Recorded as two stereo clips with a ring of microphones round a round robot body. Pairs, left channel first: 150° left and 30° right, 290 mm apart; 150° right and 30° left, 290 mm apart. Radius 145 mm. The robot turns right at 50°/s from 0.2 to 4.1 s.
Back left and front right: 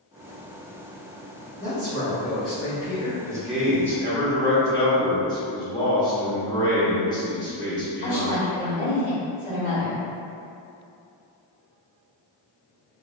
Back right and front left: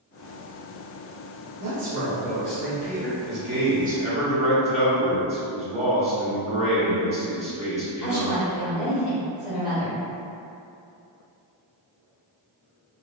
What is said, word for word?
That's where I'll go. Explain, Peter. His gaze, ever directed upwards, was lost in the gray, glistening space I should let beyond. her go with anything, said her mother.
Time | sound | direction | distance
1.6 | a man speaking | 20° left | 1.4 m
3.2 | a man speaking | 40° left | 0.8 m
8.0 | a woman speaking | 115° left | 1.5 m